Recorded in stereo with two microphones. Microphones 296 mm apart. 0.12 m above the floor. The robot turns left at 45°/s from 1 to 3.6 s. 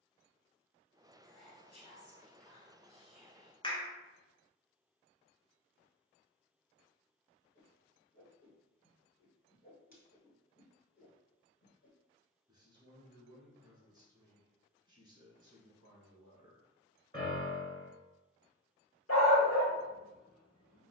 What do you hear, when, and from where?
1.2 s whispering: 130° right, 1.3 m; by 3.5 s 125° left, 1.3 m
3.6 s a clap: 20° left (ahead or behind), 1.0 m
7.5 s a whoosh: 35° left (ahead or behind), 1.1 m
12.5 s a man speaking: 15° right (ahead or behind), 1.1 m
17.1 s a piano: 15° left (ahead or behind), 1.6 m
19.1 s a dog barking: 60° left (ahead or behind), 1.1 m